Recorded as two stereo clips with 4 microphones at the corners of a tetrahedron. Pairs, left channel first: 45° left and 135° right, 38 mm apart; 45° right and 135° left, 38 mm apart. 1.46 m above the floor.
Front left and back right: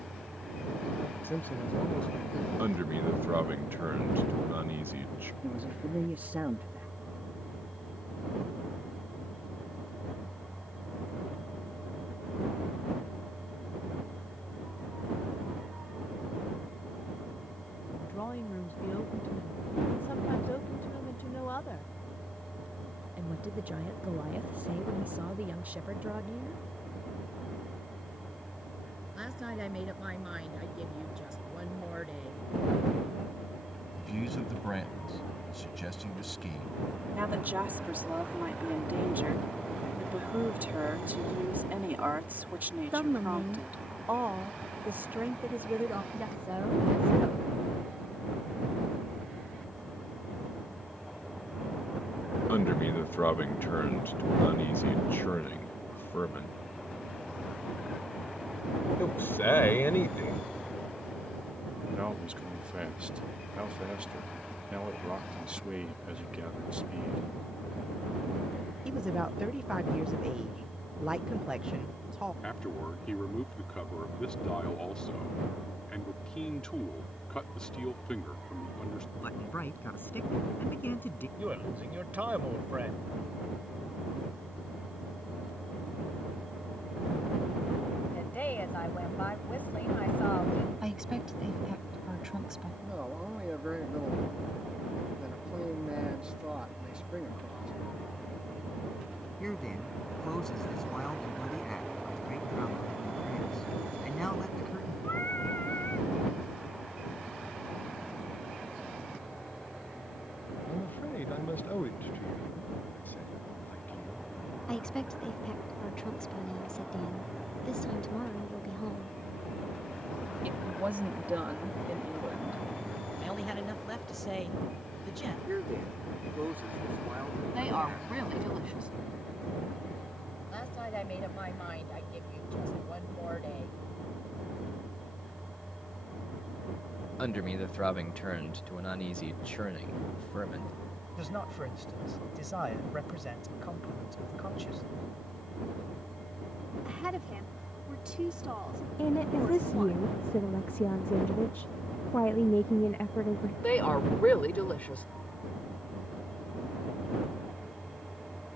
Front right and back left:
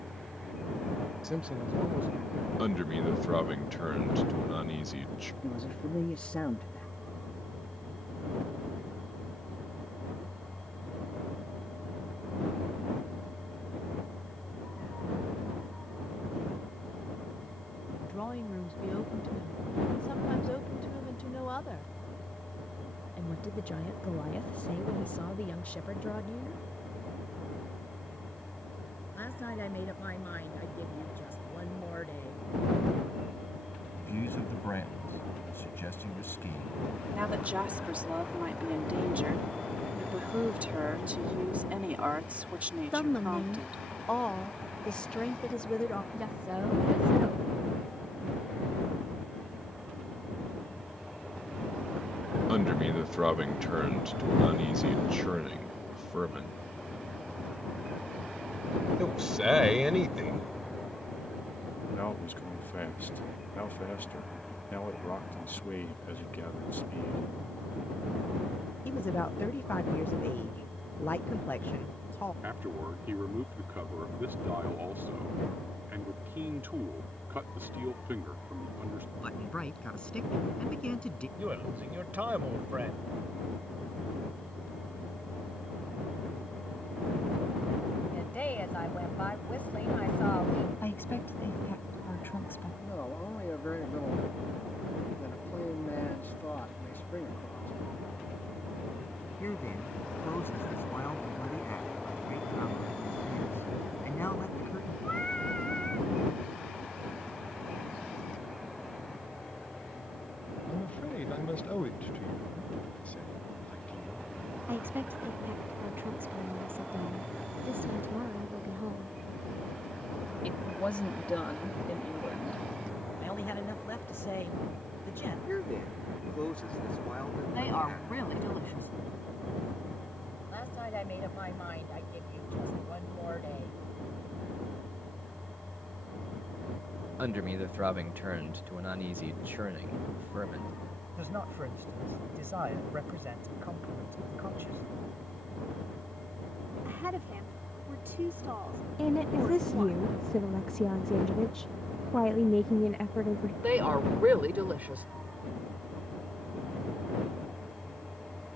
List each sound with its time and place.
1.2 s a man speaking: 55° left; by 2.5 s 105° left
2.6 s a man speaking: 135° right
5.4 s a man speaking: 100° right
17.9 s a woman speaking: 15° left
23.2 s a woman speaking: 95° right
29.1 s a woman speaking: 65° right
34.0 s a man speaking: 45° right
37.1 s a woman speaking: 175° right
42.9 s a woman speaking: 105° right
46.1 s a woman speaking: 170° right
52.5 s a man speaking: 60° left
59.0 s a man speaking: 60° left
61.9 s a man speaking: 75° right
68.8 s a woman speaking: 70° right
72.4 s a man speaking: 110° left
79.2 s a man speaking: 20° left
81.4 s a man speaking: straight behind
88.1 s a woman speaking: 5° left
90.8 s a woman speaking: 60° right
92.8 s a man speaking: 70° right
99.4 s a man speaking: 35° right
105.0 s singing: 20° left
110.7 s a man speaking: 5° left
114.7 s a woman speaking: 115° left
120.4 s a woman speaking: 95° right
123.2 s a man speaking: 40° right
125.5 s a man speaking: 100° right
127.5 s a woman speaking: 75° right
130.5 s a woman speaking: 15° right
137.2 s a man speaking: 105° left
141.2 s a man speaking: 135° left
146.8 s a woman speaking: 160° left
149.0 s a woman speaking: 30° left
153.6 s a woman speaking: 90° left